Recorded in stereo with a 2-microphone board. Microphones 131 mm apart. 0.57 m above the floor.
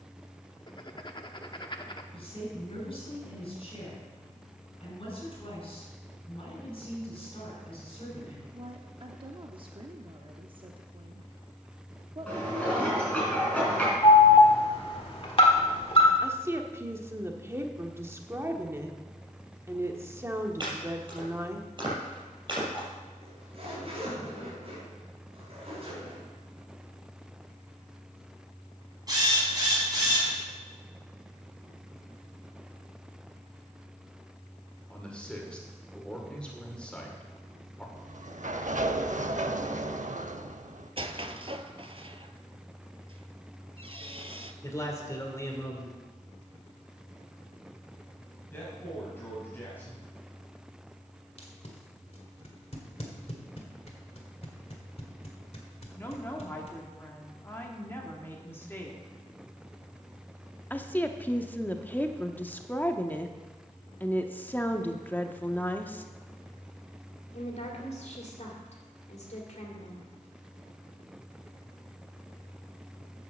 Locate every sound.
0.7 s writing: 40° left (ahead or behind), 0.7 m
2.1 s a woman speaking: 40° left (ahead or behind), 5.5 m
8.5 s a woman speaking: 40° right (ahead or behind), 0.8 m
12.3 s dishes clattering: 10° left (ahead or behind), 4.5 m
14.0 s an alarm: 45° left (ahead or behind), 1.5 m
16.2 s a woman speaking: 20° right (ahead or behind), 1.1 m
20.6 s chopping: 35° right (ahead or behind), 5 m
23.2 s a zipper: 45° right (ahead or behind), 4.5 m
29.1 s a drill: 30° right (ahead or behind), 4 m
34.9 s a man speaking: 10° left (ahead or behind), 2 m
38.0 s a sliding door: 70° right (ahead or behind), 0.6 m
41.0 s a squeak: 45° right (ahead or behind), 0.7 m
44.6 s a man speaking: 25° left (ahead or behind), 2 m
48.5 s a man speaking: 15° left (ahead or behind), 4 m
51.4 s tape being pulled: 50° left (ahead or behind), 1.8 m
56.0 s a woman speaking: 20° left (ahead or behind), 1.3 m
60.7 s a woman speaking: 15° left (ahead or behind), 0.7 m
67.3 s a woman speaking: 60° left (ahead or behind), 2.5 m